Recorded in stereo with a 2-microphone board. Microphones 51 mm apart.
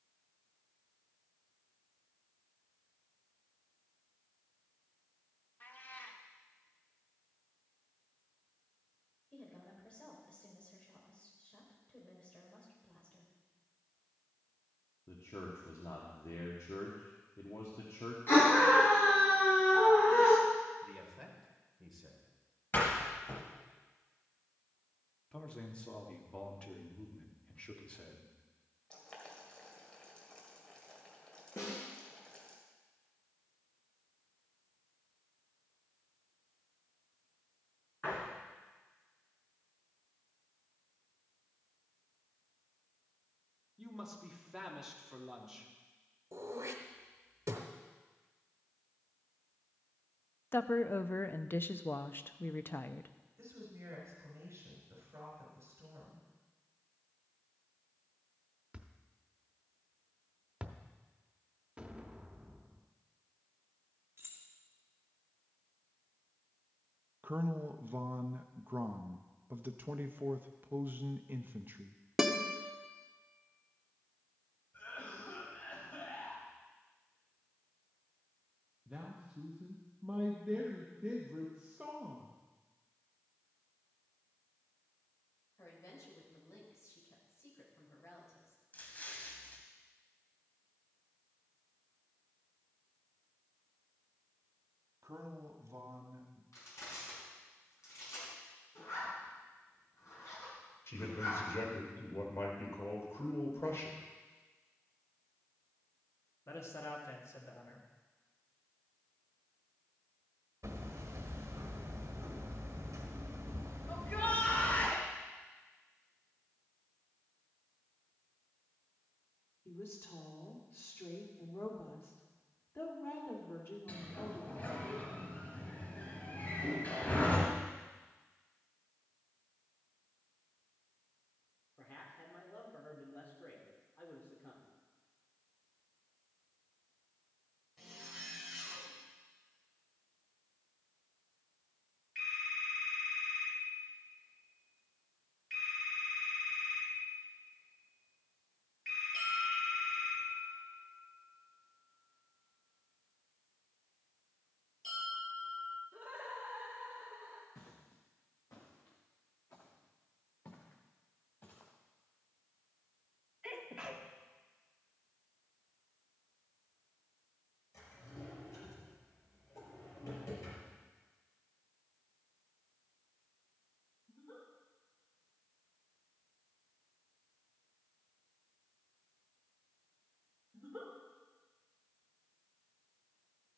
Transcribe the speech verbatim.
He had got up herself as soon as her shop was shut to administer a mustard plaster. The church was not their church. It was the church's. The effect? He said. Tarzan saw the volunteering movement and shook his head. You must be famished for lunch. Supper over and dishes washed, we retired. This was mere exclamation, the froth of the storm. Colonel von Graun of the twenty-fourth Posen Infantry. Now, Susan, my very favorite song. Her adventure with the lynx she kept secret from her relatives. Colonel von... She had been subjected to what might be called cruel pressure. Let us set out then, said the hunter. Oh God! He was tall, straight, and robust, though rather verging on the elderly side. Perhaps had my love for her been less great, I would have succumbed.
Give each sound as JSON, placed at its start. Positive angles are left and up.
{"t": 5.6, "sound": "a cat meowing", "side_deg": 40, "distance_m": 1.0}
{"t": 9.3, "sound": "a woman speaking", "side_deg": 25, "distance_m": 3.0}
{"t": 15.1, "sound": "a man speaking", "side_deg": 75, "distance_m": 1.2}
{"t": 18.3, "sound": "a scream", "side_deg": 45, "distance_m": 6.0}
{"t": 20.8, "sound": "a man speaking", "side_deg": 0, "distance_m": 2.5}
{"t": 22.7, "sound": "a door slam", "side_deg": 35, "distance_m": 4.0}
{"t": 25.3, "sound": "a man speaking", "side_deg": 25, "distance_m": 1.6}
{"t": 28.9, "sound": "boiling", "side_deg": 20, "distance_m": 2.0}
{"t": 31.6, "sound": "a snare drum", "side_deg": 75, "distance_m": 5.5}
{"t": 38.0, "sound": "a door slam", "side_deg": 45, "distance_m": 5.5}
{"t": 43.8, "sound": "a man speaking", "side_deg": -5, "distance_m": 1.7}
{"t": 46.3, "sound": "throat clearing", "side_deg": -80, "distance_m": 1.1}
{"t": 50.5, "sound": "a woman speaking", "side_deg": 45, "distance_m": 0.5}
{"t": 53.4, "sound": "a woman speaking", "side_deg": -60, "distance_m": 4.0}
{"t": 58.7, "sound": "a thud", "side_deg": -25, "distance_m": 0.8}
{"t": 61.8, "sound": "an explosion", "side_deg": -25, "distance_m": 0.8}
{"t": 64.2, "sound": "keys jangling", "side_deg": -50, "distance_m": 1.3}
{"t": 67.2, "sound": "a man speaking", "side_deg": -40, "distance_m": 0.5}
{"t": 72.2, "sound": "a guitar", "side_deg": -5, "distance_m": 0.8}
{"t": 74.7, "sound": "a cough", "side_deg": 45, "distance_m": 4.0}
{"t": 78.9, "sound": "a man speaking", "side_deg": -15, "distance_m": 1.2}
{"t": 85.6, "sound": "a woman speaking", "side_deg": 75, "distance_m": 3.5}
{"t": 88.7, "sound": "an explosion", "side_deg": 35, "distance_m": 1.5}
{"t": 95.0, "sound": "a man speaking", "side_deg": -70, "distance_m": 1.5}
{"t": 96.5, "sound": "crushing", "side_deg": 80, "distance_m": 6.5}
{"t": 98.8, "sound": "a zipper", "side_deg": 70, "distance_m": 6.5}
{"t": 100.9, "sound": "a man speaking", "side_deg": 60, "distance_m": 2.5}
{"t": 106.5, "sound": "a man speaking", "side_deg": 60, "distance_m": 1.7}
{"t": 110.6, "sound": "hammering", "side_deg": -70, "distance_m": 1.7}
{"t": 113.9, "sound": "a shout", "side_deg": 40, "distance_m": 4.5}
{"t": 119.7, "sound": "a woman speaking", "side_deg": 50, "distance_m": 2.5}
{"t": 123.9, "sound": "a sliding door", "side_deg": 35, "distance_m": 4.0}
{"t": 131.8, "sound": "a man speaking", "side_deg": 40, "distance_m": 3.0}
{"t": 137.8, "sound": "a zipper", "side_deg": 0, "distance_m": 2.5}
{"t": 142.2, "sound": "a phone ringing", "side_deg": 10, "distance_m": 6.0}
{"t": 149.1, "sound": "a bell", "side_deg": 15, "distance_m": 4.5}
{"t": 155.9, "sound": "laughter", "side_deg": -30, "distance_m": 1.3}
{"t": 157.6, "sound": "footsteps", "side_deg": 70, "distance_m": 3.0}
{"t": 163.4, "sound": "a sneeze", "side_deg": -15, "distance_m": 1.5}
{"t": 167.7, "sound": "a drawer", "side_deg": 85, "distance_m": 6.5}
{"t": 174.1, "sound": "a giggle", "side_deg": 80, "distance_m": 4.0}
{"t": 180.5, "sound": "a giggle", "side_deg": -30, "distance_m": 3.0}